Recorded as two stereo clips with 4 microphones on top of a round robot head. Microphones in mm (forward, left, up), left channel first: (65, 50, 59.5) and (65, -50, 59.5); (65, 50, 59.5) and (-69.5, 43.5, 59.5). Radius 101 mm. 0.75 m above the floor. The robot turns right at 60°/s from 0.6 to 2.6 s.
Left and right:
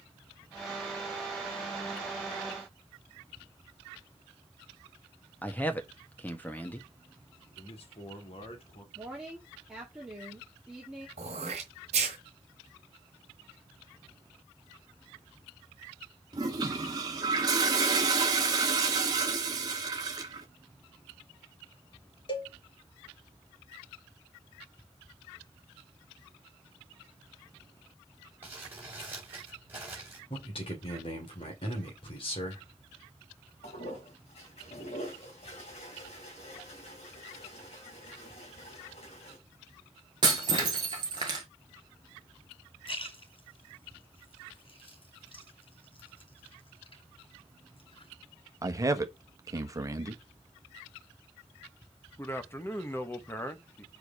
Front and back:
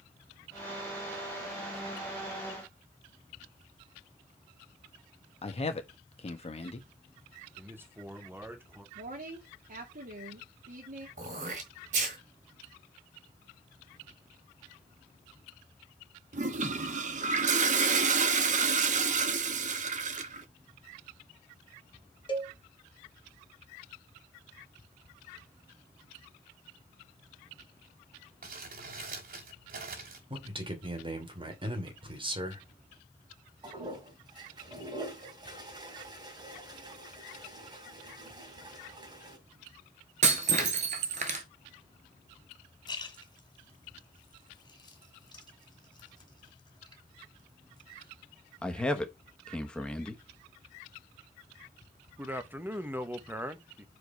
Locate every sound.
5.4 s a man speaking: 20° left, 1.4 m
7.6 s a man speaking: 110° left, 2.5 m
8.9 s a woman speaking: 175° right, 1.8 m
11.2 s throat clearing: 130° right, 1.2 m
16.3 s a toilet flushing: 145° right, 1.0 m
22.3 s a cowbell: 55° left, 2.0 m
28.4 s crumpling: 165° right, 2.5 m
30.3 s a man speaking: 130° left, 2.5 m
33.6 s a toilet flushing: 125° left, 3.5 m
40.2 s breaking glass: 145° right, 0.9 m
42.9 s a splash: 60° left, 3.5 m
48.6 s a man speaking: 75° right, 1.3 m
52.2 s a man speaking: 125° left, 1.2 m